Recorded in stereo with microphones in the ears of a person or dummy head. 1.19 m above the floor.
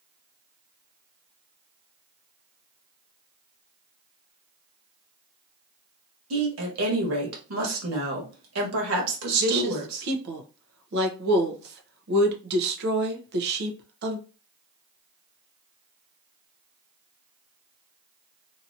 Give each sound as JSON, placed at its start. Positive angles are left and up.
{"t": 6.3, "sound": "a woman speaking", "side_deg": -70, "distance_m": 1.5}
{"t": 9.4, "sound": "a woman speaking", "side_deg": -55, "distance_m": 0.9}